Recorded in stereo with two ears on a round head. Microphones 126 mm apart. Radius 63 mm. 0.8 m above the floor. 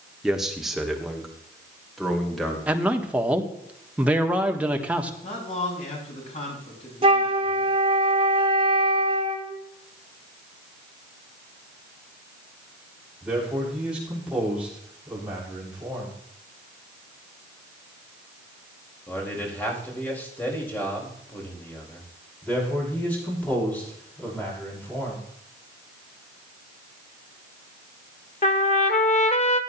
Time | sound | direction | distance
0.2 | a man speaking | 5° right (ahead or behind) | 1.6 m
2.7 | a man speaking | 10° right (ahead or behind) | 1.4 m
5.2 | a man speaking | 50° left (ahead or behind) | 6 m
7.0 | a flute | 40° right (ahead or behind) | 1.5 m
13.2 | a man speaking | 10° right (ahead or behind) | 7 m
19.1 | a man speaking | 10° left (ahead or behind) | 4.5 m
22.4 | a man speaking | 10° left (ahead or behind) | 6.5 m
28.4 | a trumpet | 50° left (ahead or behind) | 1.0 m